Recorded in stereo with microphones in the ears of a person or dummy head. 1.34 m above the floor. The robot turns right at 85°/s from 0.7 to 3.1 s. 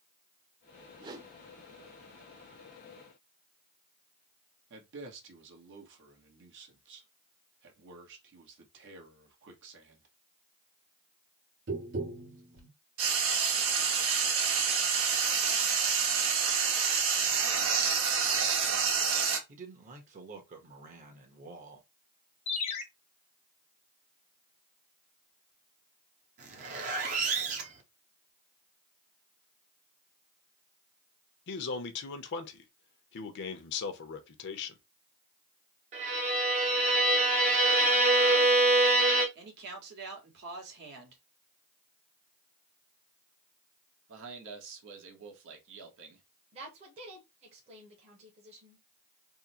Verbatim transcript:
At best, he was a loafer and a nuisance. At worst, he was the terror of quicksand. He didn't like the look of Moran and Wall. He is only two and twenty. He will gain himself a reputation. And he counts it out in Pa's hand. Behind us was a wolf-like yelping. That's what did it, exclaimed the county physician.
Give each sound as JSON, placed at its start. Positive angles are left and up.
{"t": 1.0, "sound": "a whoosh", "side_deg": -25, "distance_m": 0.5}
{"t": 4.7, "sound": "a man speaking", "side_deg": -60, "distance_m": 1.5}
{"t": 11.7, "sound": "tapping", "side_deg": -55, "distance_m": 1.8}
{"t": 13.0, "sound": "frying", "side_deg": -65, "distance_m": 1.6}
{"t": 19.5, "sound": "a man speaking", "side_deg": -40, "distance_m": 1.4}
{"t": 22.5, "sound": "a ringtone", "side_deg": 35, "distance_m": 0.5}
{"t": 26.4, "sound": "a zipper", "side_deg": -40, "distance_m": 1.2}
{"t": 31.5, "sound": "a man speaking", "side_deg": 55, "distance_m": 0.9}
{"t": 35.9, "sound": "a violin", "side_deg": -35, "distance_m": 1.6}
{"t": 39.4, "sound": "a man speaking", "side_deg": -60, "distance_m": 1.9}
{"t": 44.1, "sound": "a man speaking", "side_deg": -65, "distance_m": 1.4}
{"t": 46.5, "sound": "a woman speaking", "side_deg": -30, "distance_m": 1.3}